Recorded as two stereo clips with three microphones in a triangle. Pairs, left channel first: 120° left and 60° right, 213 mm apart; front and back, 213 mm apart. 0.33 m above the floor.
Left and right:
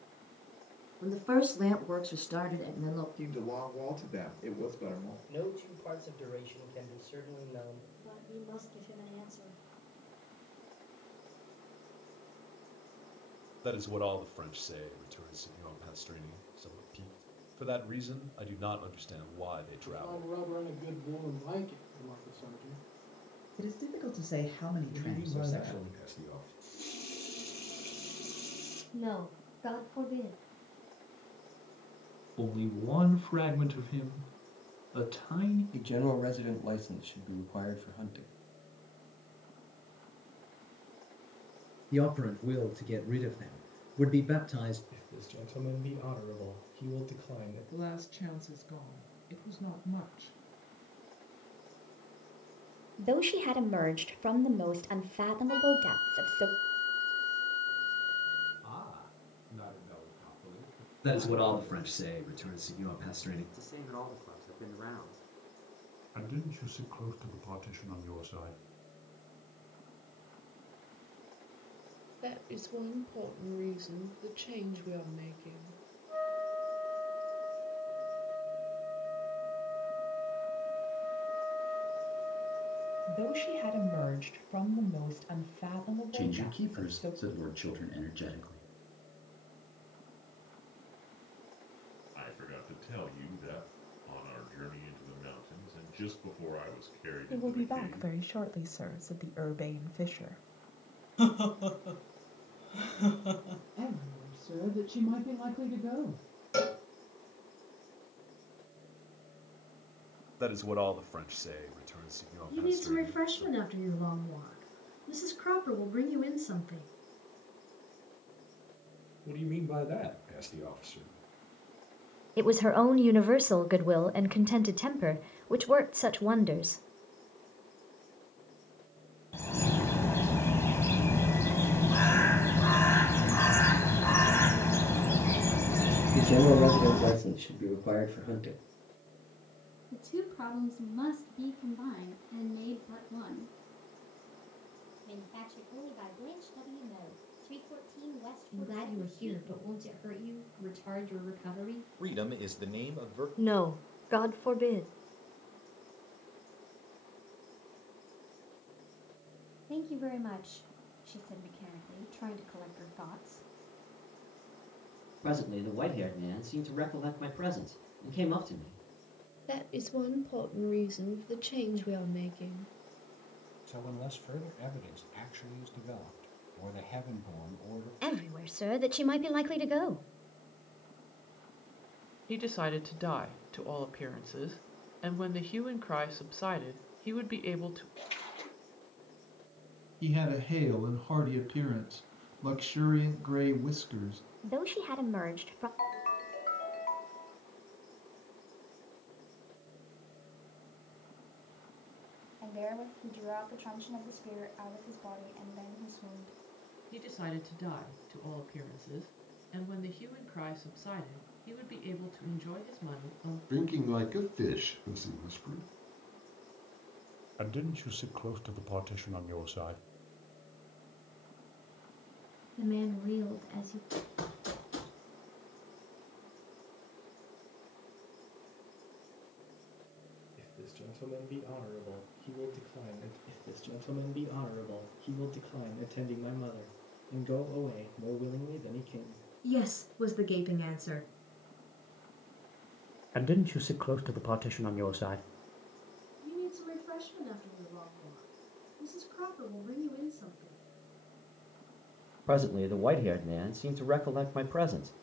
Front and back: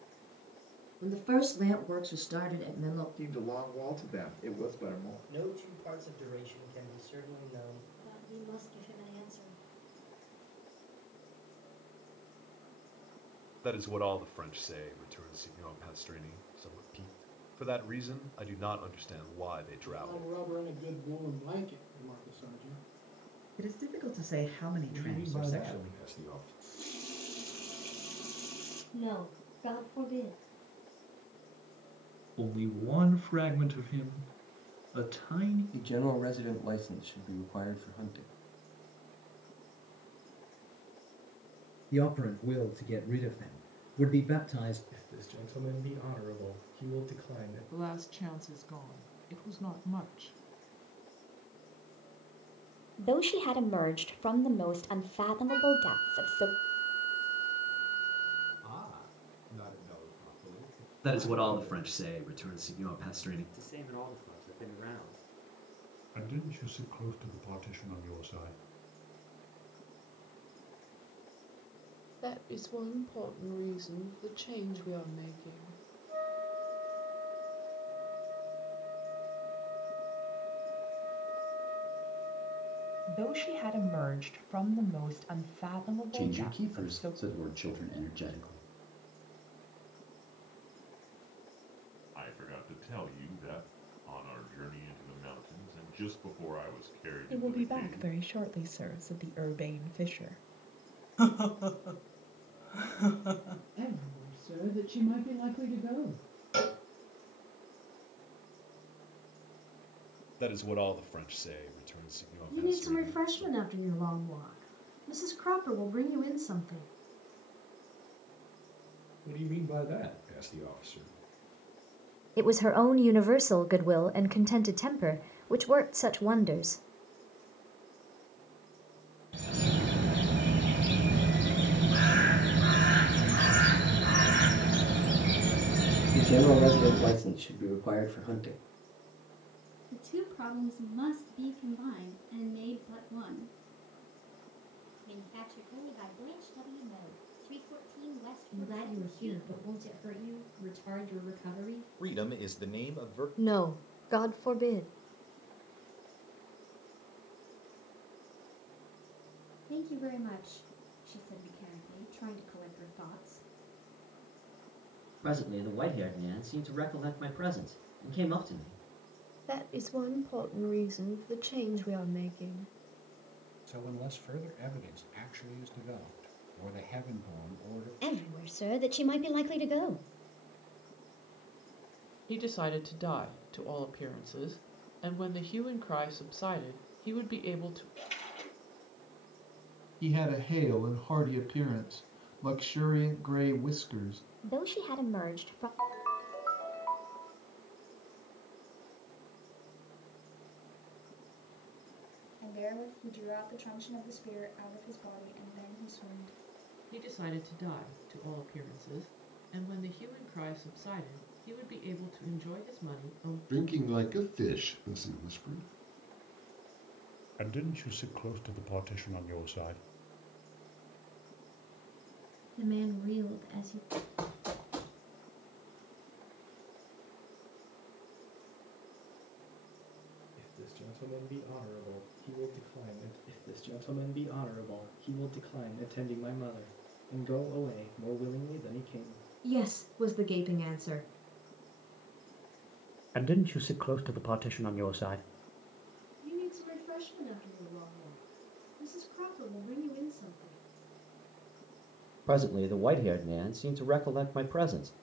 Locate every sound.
1.0 s a woman speaking: 135° right, 3 m; by 3.1 s 175° right, 3 m
3.2 s a woman speaking: 70° left, 5.5 m
5.3 s a man speaking: 160° right, 8 m
7.9 s a woman speaking: 165° right, 6.5 m
13.6 s a man speaking: 100° right, 1.4 m
19.9 s a man speaking: 160° right, 7.5 m
23.6 s a man speaking: 170° right, 4.5 m
24.9 s a man speaking: 95° left, 3 m
26.6 s a running tap: 80° left, 5 m
28.9 s a woman speaking: 50° left, 2.5 m
32.4 s a man speaking: straight behind, 2.5 m
35.7 s a man speaking: 60° left, 2.5 m
41.9 s a man speaking: 30° left, 5 m
44.9 s a man speaking: straight behind, 5 m
47.7 s a woman speaking: 90° left, 2.5 m
53.0 s a woman speaking: 45° right, 1.1 m
55.5 s a flute: 150° left, 3 m
58.6 s a man speaking: 120° right, 3 m
61.0 s a man speaking: 95° left, 3 m
63.5 s a man speaking: 45° left, 3 m
66.1 s a man speaking: 135° right, 3.5 m
72.2 s a woman speaking: 60° right, 1.2 m
76.1 s a flute: 150° right, 1.5 m
83.1 s a woman speaking: 95° left, 1.9 m
86.1 s a man speaking: 110° left, 3.5 m
92.2 s a man speaking: 100° left, 2.5 m
97.3 s a woman speaking: 170° right, 1.4 m
101.2 s laughter: 75° left, 2 m
103.8 s a woman speaking: 130° right, 6 m
106.5 s a cowbell: 165° right, 8.5 m
110.4 s a man speaking: 10° left, 1.2 m
112.5 s a woman speaking: 110° left, 3.5 m
119.2 s a man speaking: 150° right, 6.5 m
122.4 s a woman speaking: 130° right, 0.8 m
129.3 s a bird: 165° right, 1.2 m
136.1 s a man speaking: 65° left, 5 m
139.9 s a woman speaking: 165° right, 8 m
145.1 s a woman speaking: 165° right, 6.5 m
148.5 s a woman speaking: 145° right, 6.5 m
152.0 s a man speaking: 30° right, 0.9 m
153.4 s a woman speaking: 50° left, 1.0 m
159.7 s a woman speaking: 35° left, 1.6 m
165.2 s a man speaking: 175° left, 4.5 m
169.5 s a woman speaking: 110° left, 1.3 m
173.7 s a man speaking: 165° left, 1.9 m
178.0 s a woman speaking: 20° left, 1.0 m
182.3 s a woman speaking: 40° left, 1.3 m
188.0 s a splash: 60° left, 5.5 m
190.0 s a man speaking: 115° right, 2.5 m
194.4 s a woman speaking: 10° left, 1.1 m
195.8 s a ringtone: 75° left, 1.4 m
202.4 s a woman speaking: 20° left, 2.5 m
206.9 s a woman speaking: 155° left, 3.5 m
213.5 s a man speaking: 140° right, 3 m
217.4 s a man speaking: 10° right, 1.2 m
222.6 s a woman speaking: 160° right, 4 m
223.9 s running footsteps: 100° left, 3 m
230.4 s a man speaking: 150° right, 6.5 m
233.3 s a man speaking: 60° left, 4.5 m
239.4 s a woman speaking: 115° left, 3 m
243.1 s a man speaking: 65° left, 1.0 m
246.2 s a woman speaking: 130° right, 4.5 m
252.3 s a man speaking: 130° right, 1.0 m